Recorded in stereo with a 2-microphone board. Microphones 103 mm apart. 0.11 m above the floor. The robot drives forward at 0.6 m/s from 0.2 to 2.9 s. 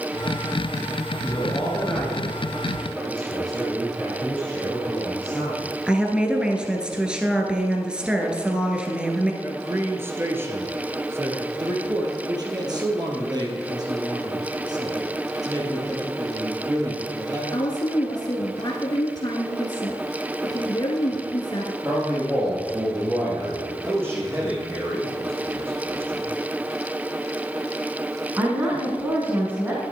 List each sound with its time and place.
1.2 s a man speaking: 10° left (ahead or behind), 1.5 m
5.9 s a woman speaking: 10° right (ahead or behind), 1.5 m
9.4 s a man speaking: 20° right (ahead or behind), 1.6 m
11.6 s a man speaking: 40° right (ahead or behind), 2.5 m
17.5 s a woman speaking: 40° left (ahead or behind), 1.4 m
21.8 s a man speaking: 15° right (ahead or behind), 4.5 m
23.8 s a man speaking: 20° right (ahead or behind), 4.5 m
28.4 s a woman speaking: 20° right (ahead or behind), 5 m